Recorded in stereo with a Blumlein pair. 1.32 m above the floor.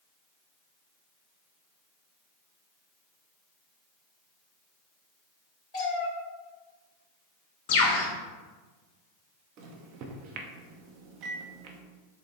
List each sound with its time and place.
5.7 s a cat meowing: 40° left, 1.6 m
7.7 s a bird: 50° left, 0.8 m
9.6 s a microwave: 40° right, 0.7 m